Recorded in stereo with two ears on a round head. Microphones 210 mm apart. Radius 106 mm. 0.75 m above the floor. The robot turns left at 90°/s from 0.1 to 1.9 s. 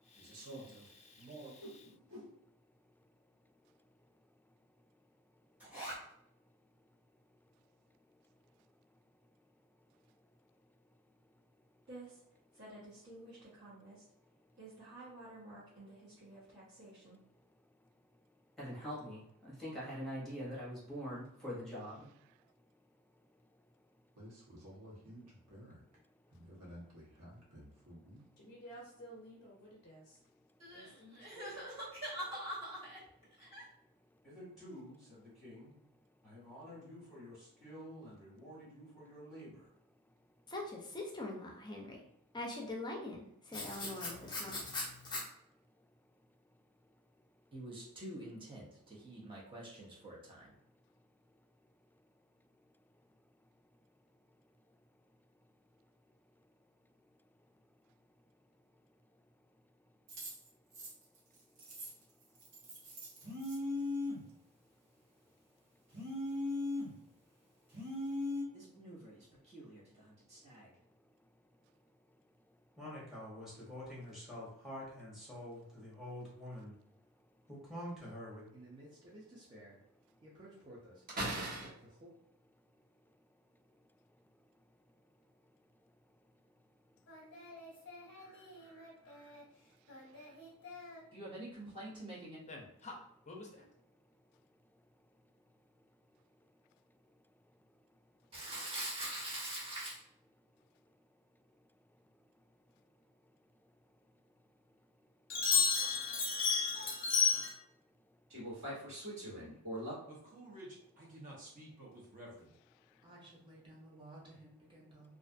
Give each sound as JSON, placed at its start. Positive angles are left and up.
{"t": 0.2, "sound": "a man speaking", "azimuth_deg": -30, "distance_m": 0.9}
{"t": 1.6, "sound": "a whoosh", "side_deg": -60, "distance_m": 1.8}
{"t": 5.6, "sound": "a zipper", "side_deg": -5, "distance_m": 1.2}
{"t": 11.9, "sound": "a woman speaking", "side_deg": -50, "distance_m": 0.9}
{"t": 18.6, "sound": "a woman speaking", "side_deg": 0, "distance_m": 1.2}
{"t": 24.1, "sound": "a man speaking", "side_deg": -70, "distance_m": 1.1}
{"t": 28.4, "sound": "a woman speaking", "side_deg": 40, "distance_m": 0.6}
{"t": 30.6, "sound": "crying", "side_deg": -25, "distance_m": 1.5}
{"t": 34.2, "sound": "a man speaking", "side_deg": 0, "distance_m": 1.5}
{"t": 40.5, "sound": "a woman speaking", "side_deg": 20, "distance_m": 0.5}
{"t": 43.5, "sound": "writing", "side_deg": 20, "distance_m": 0.6}
{"t": 47.5, "sound": "a man speaking", "side_deg": -20, "distance_m": 0.6}
{"t": 60.1, "sound": "keys jangling", "side_deg": -80, "distance_m": 1.1}
{"t": 63.2, "sound": "a phone buzzing", "side_deg": -45, "distance_m": 1.4}
{"t": 68.5, "sound": "a man speaking", "side_deg": -30, "distance_m": 1.3}
{"t": 72.8, "sound": "a man speaking", "side_deg": 0, "distance_m": 1.1}
{"t": 78.5, "sound": "a man speaking", "side_deg": -20, "distance_m": 0.5}
{"t": 81.1, "sound": "a door slam", "side_deg": -40, "distance_m": 0.9}
{"t": 87.1, "sound": "singing", "side_deg": 50, "distance_m": 0.7}
{"t": 91.1, "sound": "a woman speaking", "side_deg": -20, "distance_m": 1.3}
{"t": 92.5, "sound": "a man speaking", "side_deg": 30, "distance_m": 0.5}
{"t": 98.3, "sound": "crumpling", "side_deg": -25, "distance_m": 1.4}
{"t": 105.3, "sound": "a chime", "side_deg": 50, "distance_m": 0.8}
{"t": 108.3, "sound": "a man speaking", "side_deg": -45, "distance_m": 1.8}
{"t": 110.1, "sound": "a man speaking", "side_deg": -35, "distance_m": 0.8}
{"t": 113.0, "sound": "a woman speaking", "side_deg": -20, "distance_m": 0.7}